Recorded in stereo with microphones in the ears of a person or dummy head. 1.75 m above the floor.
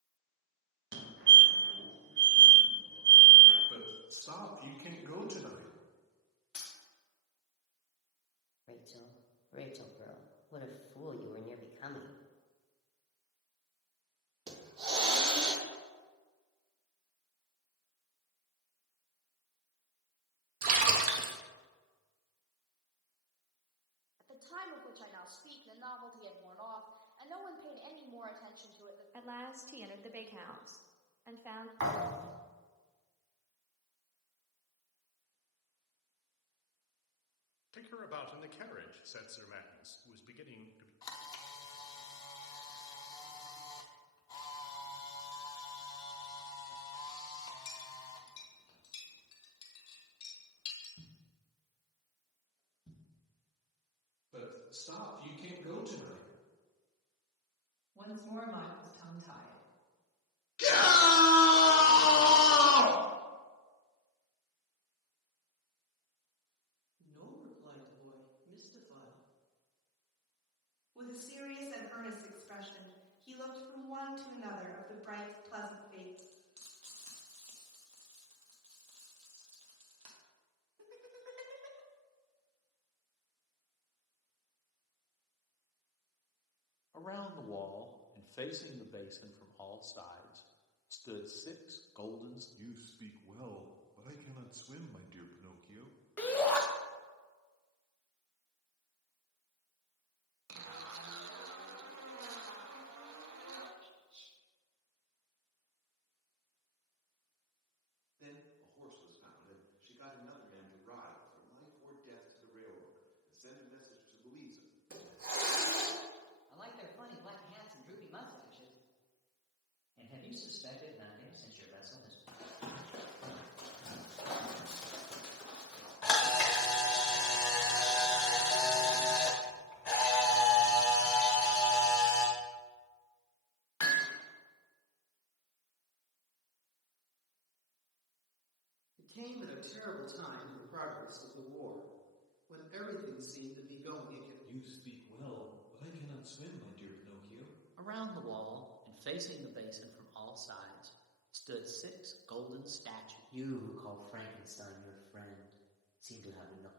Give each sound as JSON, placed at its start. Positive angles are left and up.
{"t": 0.9, "sound": "a fire alarm", "side_deg": -50, "distance_m": 1.1}
{"t": 3.7, "sound": "a man speaking", "side_deg": -15, "distance_m": 1.4}
{"t": 6.5, "sound": "a dropped coin", "side_deg": -10, "distance_m": 1.1}
{"t": 8.7, "sound": "a woman speaking", "side_deg": 35, "distance_m": 0.6}
{"t": 14.5, "sound": "a hiss", "side_deg": -30, "distance_m": 0.7}
{"t": 20.6, "sound": "a splash", "side_deg": -45, "distance_m": 0.7}
{"t": 24.2, "sound": "a woman speaking", "side_deg": -20, "distance_m": 0.6}
{"t": 29.1, "sound": "a woman speaking", "side_deg": -10, "distance_m": 0.6}
{"t": 31.8, "sound": "a thud", "side_deg": -55, "distance_m": 2.0}
{"t": 37.7, "sound": "a man speaking", "side_deg": 50, "distance_m": 0.5}
{"t": 41.0, "sound": "a camera shutter", "side_deg": 20, "distance_m": 0.6}
{"t": 47.6, "sound": "a clink", "side_deg": 30, "distance_m": 1.3}
{"t": 51.0, "sound": "a thud", "side_deg": 0, "distance_m": 1.2}
{"t": 54.3, "sound": "a man speaking", "side_deg": -35, "distance_m": 1.6}
{"t": 58.0, "sound": "a woman speaking", "side_deg": -15, "distance_m": 2.5}
{"t": 60.6, "sound": "a scream", "side_deg": 50, "distance_m": 0.7}
{"t": 67.0, "sound": "a woman speaking", "side_deg": -50, "distance_m": 1.8}
{"t": 71.0, "sound": "a woman speaking", "side_deg": -15, "distance_m": 2.0}
{"t": 76.2, "sound": "frying", "side_deg": -35, "distance_m": 1.1}
{"t": 80.8, "sound": "laughter", "side_deg": -65, "distance_m": 1.4}
{"t": 86.9, "sound": "a man speaking", "side_deg": 15, "distance_m": 0.5}
{"t": 92.6, "sound": "a man speaking", "side_deg": -25, "distance_m": 0.5}
{"t": 96.2, "sound": "a shout", "side_deg": 10, "distance_m": 0.7}
{"t": 100.5, "sound": "a zipper", "side_deg": -75, "distance_m": 0.7}
{"t": 103.8, "sound": "whispering", "side_deg": -65, "distance_m": 1.8}
{"t": 108.2, "sound": "a man speaking", "side_deg": -45, "distance_m": 2.5}
{"t": 114.9, "sound": "a hiss", "side_deg": -50, "distance_m": 1.1}
{"t": 116.5, "sound": "a man speaking", "side_deg": -5, "distance_m": 1.0}
{"t": 120.0, "sound": "a man speaking", "side_deg": -25, "distance_m": 1.1}
{"t": 122.3, "sound": "running footsteps", "side_deg": 10, "distance_m": 1.8}
{"t": 126.0, "sound": "a camera shutter", "side_deg": 5, "distance_m": 0.8}
{"t": 133.8, "sound": "hammering", "side_deg": 15, "distance_m": 0.9}
{"t": 139.0, "sound": "a man speaking", "side_deg": -45, "distance_m": 1.3}
{"t": 144.4, "sound": "a man speaking", "side_deg": 35, "distance_m": 0.9}
{"t": 147.8, "sound": "a man speaking", "side_deg": -75, "distance_m": 0.7}
{"t": 153.3, "sound": "a man speaking", "side_deg": -20, "distance_m": 0.6}